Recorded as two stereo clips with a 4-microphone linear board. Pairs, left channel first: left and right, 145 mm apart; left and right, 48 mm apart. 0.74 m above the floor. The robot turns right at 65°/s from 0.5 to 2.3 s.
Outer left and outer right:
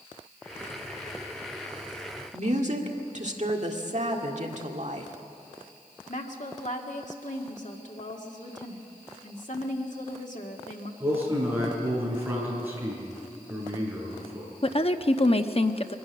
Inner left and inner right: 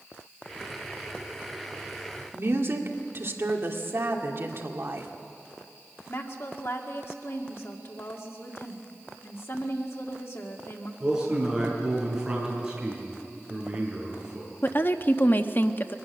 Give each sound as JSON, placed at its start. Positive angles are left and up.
{"t": 2.3, "sound": "a woman speaking", "side_deg": -55, "distance_m": 1.9}
{"t": 6.1, "sound": "a woman speaking", "side_deg": 60, "distance_m": 1.9}
{"t": 11.0, "sound": "a man speaking", "side_deg": -10, "distance_m": 7.0}
{"t": 14.6, "sound": "a woman speaking", "side_deg": 45, "distance_m": 0.8}